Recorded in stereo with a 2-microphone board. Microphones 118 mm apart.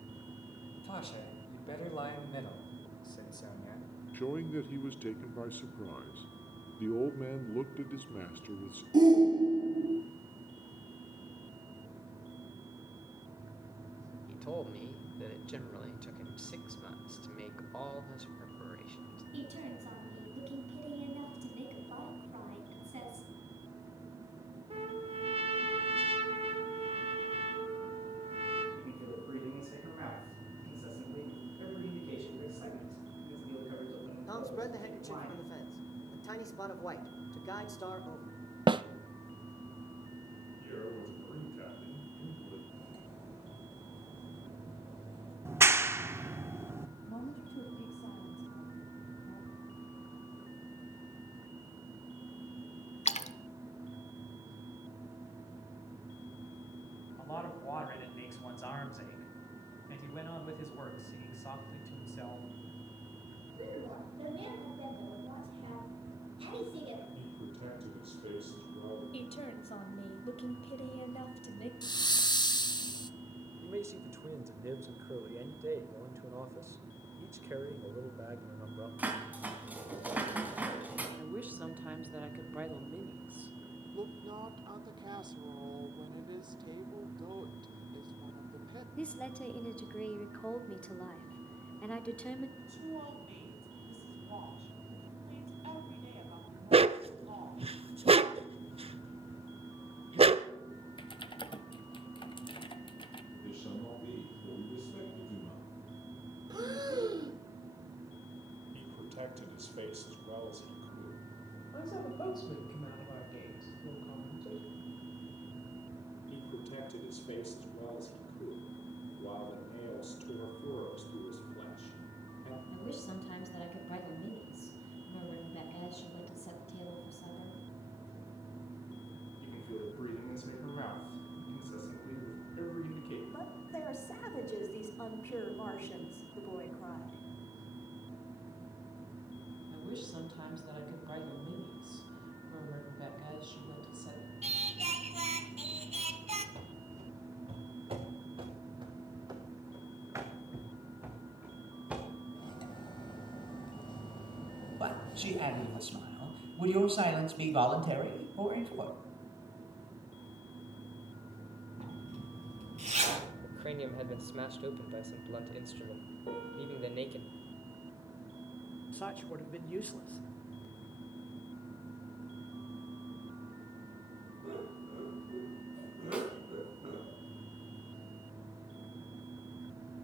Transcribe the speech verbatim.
Tasha, you better lie in the middle, said Sonia. Showing that he was taken by surprise, the old man looked at his master with... He told me that it generally took him six months to make all his preparations. He turns on me, looking pity enough to make a body cry, and says... You feel it breathing inside her mouth, incessantly, every indication of excitement. His deal covers open. Tom spread the handkerchief on the fence. A tiny spot of white, to guide Star over. Here was a green captain in blue. Moment or two of big silence. A lot of water in it makes one's arms ache. And he went on with his work, singing softly to himself. Furthermore, the man at Bethel would want to have anything in it. He protected his face as well. He turns on me, looking pity enough to make... You may see the twins of Nibs and Curly any day going to an office, each carrying a little bag and an umbrella. I wish sometimes that I could bridle minions. Look not on the casserole when it is table d'hôte, is one of the pet. This letter in a degree recalled me to life, and I determined... Two old maids, Missus Walsh, complains every day about their mother's law. It shall not be, for we respect you do not. He protected his face as well as he could. Let's have a boatsman come out of our gates, no commented. He protected his face as well as he could, while the nails tore furrows through his flesh. I wish sometimes that I could bridle minions, murmuring that as she went to set the table for supper. You can feel it breathing inside her mouth, incessantly with every indication. But they are savages, these unpure Martians, the boy cried. I wish sometimes that I could bridle minions, murmured Rebecca as she went to set the But, she added with a smile, would your silence be voluntary or informal? The cranium had been smashed open by some blunt instrument, leaving the naked. Such would have been useless.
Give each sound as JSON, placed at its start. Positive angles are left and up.
{"t": 0.8, "sound": "a man speaking", "side_deg": 55, "distance_m": 3.5}
{"t": 4.1, "sound": "a man speaking", "side_deg": 15, "distance_m": 0.7}
{"t": 8.9, "sound": "a shout", "side_deg": -35, "distance_m": 0.9}
{"t": 14.3, "sound": "a man speaking", "side_deg": 10, "distance_m": 1.5}
{"t": 19.3, "sound": "a woman speaking", "side_deg": -70, "distance_m": 5.0}
{"t": 24.7, "sound": "a trumpet", "side_deg": -60, "distance_m": 3.5}
{"t": 28.8, "sound": "a man speaking", "side_deg": -40, "distance_m": 6.0}
{"t": 34.3, "sound": "a man speaking", "side_deg": 30, "distance_m": 1.6}
{"t": 38.7, "sound": "a snare drum", "side_deg": -45, "distance_m": 0.5}
{"t": 40.6, "sound": "a man speaking", "side_deg": 25, "distance_m": 7.5}
{"t": 42.7, "sound": "cutlery clinking", "side_deg": 45, "distance_m": 7.5}
{"t": 45.5, "sound": "a clap", "side_deg": -20, "distance_m": 0.7}
{"t": 47.0, "sound": "a woman speaking", "side_deg": 70, "distance_m": 2.5}
{"t": 53.0, "sound": "a splash", "side_deg": 70, "distance_m": 0.9}
{"t": 57.2, "sound": "a man speaking", "side_deg": 25, "distance_m": 3.5}
{"t": 63.6, "sound": "a woman speaking", "side_deg": -55, "distance_m": 8.0}
{"t": 67.2, "sound": "a man speaking", "side_deg": -55, "distance_m": 6.5}
{"t": 69.1, "sound": "a woman speaking", "side_deg": 60, "distance_m": 2.0}
{"t": 71.8, "sound": "a hiss", "side_deg": 40, "distance_m": 0.6}
{"t": 73.6, "sound": "a man speaking", "side_deg": -25, "distance_m": 1.3}
{"t": 79.0, "sound": "dishes clattering", "side_deg": -15, "distance_m": 3.0}
{"t": 81.2, "sound": "a woman speaking", "side_deg": -15, "distance_m": 1.1}
{"t": 83.9, "sound": "a woman speaking", "side_deg": -40, "distance_m": 1.0}
{"t": 89.0, "sound": "a woman speaking", "side_deg": 10, "distance_m": 1.3}
{"t": 92.6, "sound": "a woman speaking", "side_deg": -70, "distance_m": 4.0}
{"t": 96.7, "sound": "a dog barking", "side_deg": -55, "distance_m": 0.7}
{"t": 101.0, "sound": "typing on a keyboard", "side_deg": 45, "distance_m": 0.9}
{"t": 103.3, "sound": "a man speaking", "side_deg": 30, "distance_m": 7.0}
{"t": 106.5, "sound": "breathing", "side_deg": -35, "distance_m": 0.8}
{"t": 108.7, "sound": "a man speaking", "side_deg": -65, "distance_m": 3.0}
{"t": 111.7, "sound": "a woman speaking", "side_deg": 35, "distance_m": 2.5}
{"t": 116.3, "sound": "a man speaking", "side_deg": 70, "distance_m": 4.5}
{"t": 122.7, "sound": "a woman speaking", "side_deg": 65, "distance_m": 5.0}
{"t": 129.4, "sound": "a man speaking", "side_deg": 55, "distance_m": 3.5}
{"t": 133.3, "sound": "a woman speaking", "side_deg": 25, "distance_m": 2.5}
{"t": 139.7, "sound": "a woman speaking", "side_deg": -40, "distance_m": 4.5}
{"t": 144.4, "sound": "singing", "side_deg": -65, "distance_m": 1.3}
{"t": 146.6, "sound": "running footsteps", "side_deg": -70, "distance_m": 3.0}
{"t": 152.3, "sound": "cutlery clinking", "side_deg": 40, "distance_m": 1.8}
{"t": 154.8, "sound": "a man speaking", "side_deg": -50, "distance_m": 3.5}
{"t": 161.8, "sound": "a zipper", "side_deg": -80, "distance_m": 5.0}
{"t": 163.4, "sound": "a man speaking", "side_deg": -60, "distance_m": 1.4}
{"t": 166.3, "sound": "a piano", "side_deg": 60, "distance_m": 3.5}
{"t": 168.9, "sound": "a man speaking", "side_deg": 15, "distance_m": 1.2}
{"t": 174.4, "sound": "laughter", "side_deg": -50, "distance_m": 6.0}
{"t": 176.1, "sound": "a snare drum", "side_deg": -10, "distance_m": 3.5}